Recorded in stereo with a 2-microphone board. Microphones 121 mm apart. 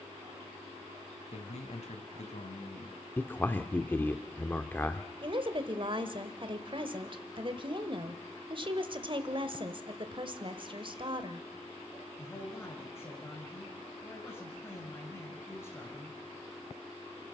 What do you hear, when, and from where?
1.3 s a man speaking: 60° left (ahead or behind), 2 m; by 3.0 s 65° left (ahead or behind), 3.5 m
3.2 s a man speaking: 15° left (ahead or behind), 1.2 m
5.2 s a woman speaking: 45° right (ahead or behind), 1.8 m
12.2 s a man speaking: 25° left (ahead or behind), 7 m